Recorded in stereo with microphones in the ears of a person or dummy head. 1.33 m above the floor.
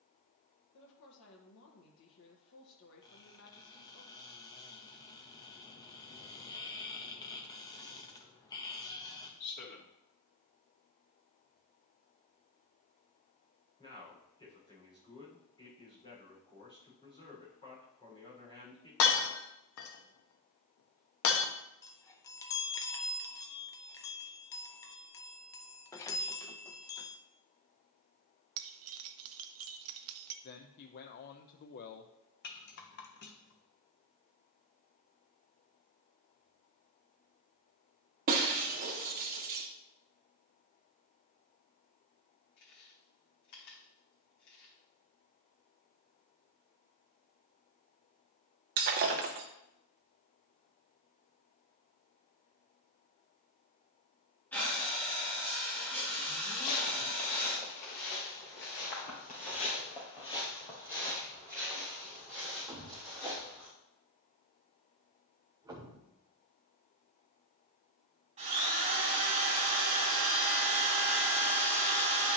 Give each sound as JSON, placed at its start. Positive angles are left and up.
{"t": 0.7, "sound": "a woman speaking", "side_deg": 70, "distance_m": 1.3}
{"t": 3.0, "sound": "a squeak", "side_deg": 20, "distance_m": 0.6}
{"t": 9.4, "sound": "a man speaking", "side_deg": 50, "distance_m": 1.0}
{"t": 13.8, "sound": "a man speaking", "side_deg": 25, "distance_m": 4.5}
{"t": 19.0, "sound": "breaking glass", "side_deg": 70, "distance_m": 1.0}
{"t": 21.8, "sound": "a chime", "side_deg": 15, "distance_m": 0.5}
{"t": 28.6, "sound": "keys jangling", "side_deg": -70, "distance_m": 0.5}
{"t": 30.4, "sound": "a man speaking", "side_deg": 50, "distance_m": 0.6}
{"t": 32.4, "sound": "a rattle", "side_deg": 55, "distance_m": 1.1}
{"t": 38.3, "sound": "breaking glass", "side_deg": -45, "distance_m": 0.9}
{"t": 42.6, "sound": "chewing", "side_deg": 60, "distance_m": 2.5}
{"t": 48.8, "sound": "breaking glass", "side_deg": -45, "distance_m": 0.6}
{"t": 54.5, "sound": "breathing", "side_deg": 10, "distance_m": 2.5}
{"t": 56.6, "sound": "footsteps", "side_deg": 40, "distance_m": 2.5}
{"t": 62.7, "sound": "a thud", "side_deg": -20, "distance_m": 0.8}
{"t": 68.4, "sound": "a drill", "side_deg": -35, "distance_m": 2.0}